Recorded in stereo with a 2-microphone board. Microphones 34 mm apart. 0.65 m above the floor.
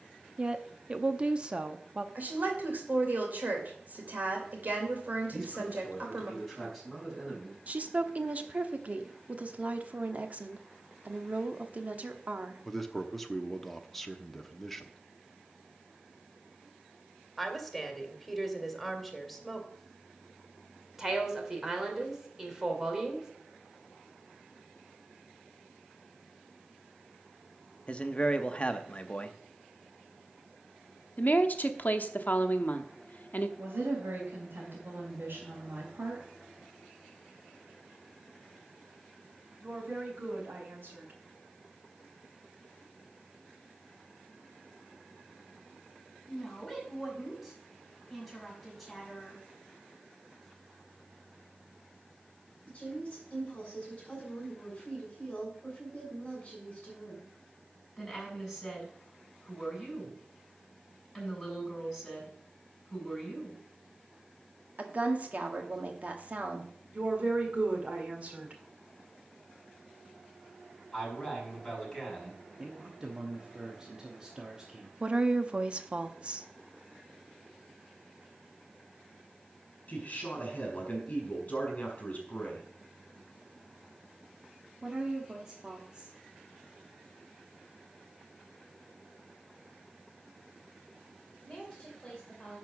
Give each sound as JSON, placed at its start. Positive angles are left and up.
{"t": 0.4, "sound": "a woman speaking", "side_deg": -30, "distance_m": 0.6}
{"t": 2.1, "sound": "a woman speaking", "side_deg": -55, "distance_m": 2.5}
{"t": 5.3, "sound": "a man speaking", "side_deg": 5, "distance_m": 4.5}
{"t": 7.7, "sound": "a woman speaking", "side_deg": -45, "distance_m": 1.0}
{"t": 12.7, "sound": "a man speaking", "side_deg": 5, "distance_m": 0.8}
{"t": 17.4, "sound": "a woman speaking", "side_deg": 0, "distance_m": 1.9}
{"t": 21.0, "sound": "a woman speaking", "side_deg": -15, "distance_m": 2.5}
{"t": 27.9, "sound": "a man speaking", "side_deg": 35, "distance_m": 0.8}
{"t": 31.2, "sound": "a woman speaking", "side_deg": 50, "distance_m": 0.9}
{"t": 33.6, "sound": "a woman speaking", "side_deg": -80, "distance_m": 3.0}
{"t": 39.6, "sound": "a woman speaking", "side_deg": -70, "distance_m": 3.5}
{"t": 46.3, "sound": "a woman speaking", "side_deg": 0, "distance_m": 5.0}
{"t": 52.7, "sound": "a woman speaking", "side_deg": 25, "distance_m": 5.0}
{"t": 58.0, "sound": "a woman speaking", "side_deg": 5, "distance_m": 6.0}
{"t": 64.8, "sound": "a woman speaking", "side_deg": -45, "distance_m": 1.5}
{"t": 66.9, "sound": "a woman speaking", "side_deg": -40, "distance_m": 2.0}
{"t": 70.9, "sound": "a man speaking", "side_deg": 20, "distance_m": 6.0}
{"t": 72.6, "sound": "a man speaking", "side_deg": -20, "distance_m": 1.1}
{"t": 75.0, "sound": "a woman speaking", "side_deg": -30, "distance_m": 0.7}
{"t": 79.9, "sound": "a man speaking", "side_deg": 40, "distance_m": 4.5}
{"t": 84.8, "sound": "a woman speaking", "side_deg": -20, "distance_m": 1.3}
{"t": 91.4, "sound": "a woman speaking", "side_deg": 10, "distance_m": 2.5}